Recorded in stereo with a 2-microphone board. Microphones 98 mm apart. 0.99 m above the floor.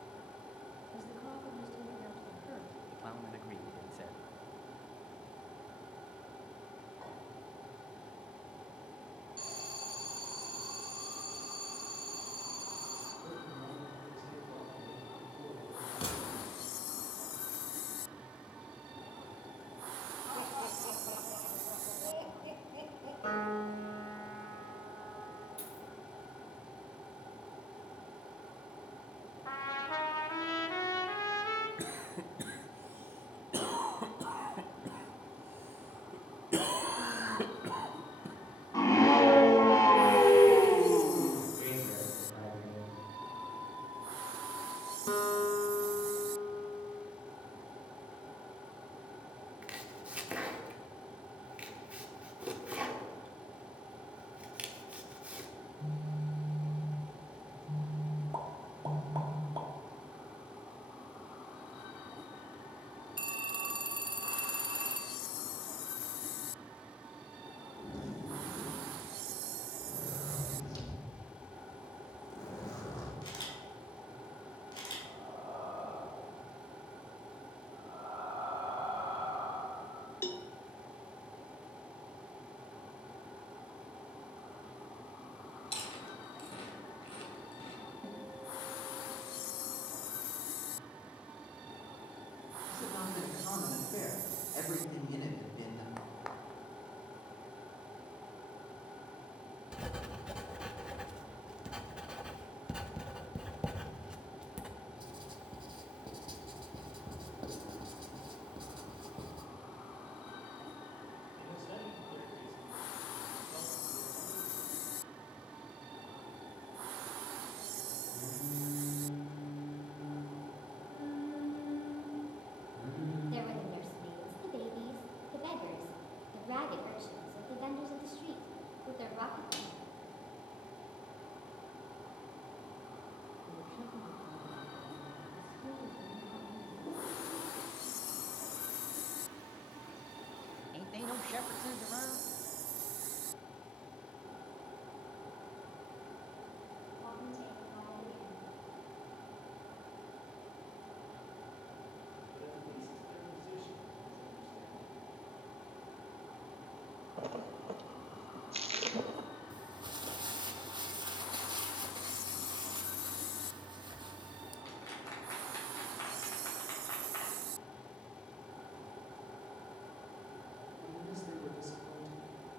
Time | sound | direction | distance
0.9 | a woman speaking | centre (ahead or behind) | 1.6 m
2.9 | a man speaking | centre (ahead or behind) | 0.7 m
7.0 | a clink | 35° right (ahead or behind) | 4.5 m
9.4 | an alarm | 50° right (ahead or behind) | 1.5 m
13.2 | a man speaking | 85° right | 5.5 m
16.0 | a gunshot | 70° left (ahead or behind) | 2 m
20.3 | laughter | 50° right (ahead or behind) | 1.2 m
23.2 | a piano | 80° left | 3 m
25.6 | a dropped coin | 85° left | 5.5 m
29.4 | a trumpet | 35° left (ahead or behind) | 0.9 m
31.8 | a cough | 25° right (ahead or behind) | 0.8 m
38.7 | a scream | 30° left (ahead or behind) | 1.2 m
41.6 | a man speaking | 85° left | 6.5 m
42.9 | a flute | 55° right (ahead or behind) | 1.8 m
45.1 | a guitar | 55° left (ahead or behind) | 1.3 m
49.6 | chopping | 15° right (ahead or behind) | 1.2 m
55.6 | a phone buzzing | 50° right (ahead or behind) | 3.5 m
58.3 | a pop | 45° right (ahead or behind) | 1.6 m
63.2 | a phone ringing | 50° right (ahead or behind) | 0.6 m
67.8 | a zipper | 40° left (ahead or behind) | 3 m
73.2 | a camera shutter | 50° left (ahead or behind) | 2.5 m
75.0 | breathing | 70° right (ahead or behind) | 7 m
80.2 | a cowbell | 25° left (ahead or behind) | 0.6 m
85.7 | chewing | 75° left (ahead or behind) | 2.5 m
88.0 | a guitar | 25° left (ahead or behind) | 2.5 m
92.7 | a man speaking | 45° left (ahead or behind) | 2.5 m
96.0 | a crack | 5° right (ahead or behind) | 1.1 m
99.7 | writing | 10° right (ahead or behind) | 0.9 m
105.0 | writing | 55° right (ahead or behind) | 1.3 m
111.4 | a man speaking | 75° left (ahead or behind) | 4.5 m
118.1 | singing | 80° right | 6.5 m
123.3 | a woman speaking | 55° right (ahead or behind) | 1.8 m
129.5 | a snare drum | 45° left (ahead or behind) | 1.6 m
133.5 | a woman speaking | 15° right (ahead or behind) | 1.2 m
136.7 | a toilet flushing | 35° left (ahead or behind) | 4.5 m
140.7 | a man speaking | 5° left (ahead or behind) | 0.6 m
146.9 | a woman speaking | 75° left (ahead or behind) | 2 m
152.3 | a man speaking | 80° right | 3 m
157.2 | a splash | 85° right | 0.5 m
159.5 | crumpling | 50° right (ahead or behind) | 0.8 m
164.7 | a clap | 35° left (ahead or behind) | 4.5 m
170.8 | a man speaking | 30° right (ahead or behind) | 2.5 m